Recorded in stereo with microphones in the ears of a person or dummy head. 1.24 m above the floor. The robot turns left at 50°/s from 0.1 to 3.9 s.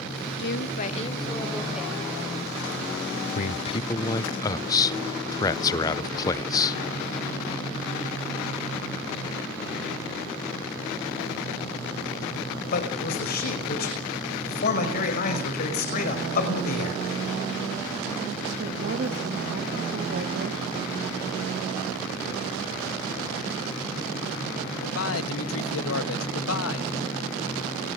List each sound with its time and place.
0.4 s a woman speaking: 65° left, 1.5 m; by 2.0 s 10° right, 1.5 m
3.4 s a man speaking: 45° left (ahead or behind), 0.6 m; by 6.8 s 20° left (ahead or behind), 0.6 m
12.3 s a man speaking: 50° left (ahead or behind), 5 m
18.6 s a woman speaking: 50° right (ahead or behind), 2.5 m
24.8 s a man speaking: 80° left, 1.2 m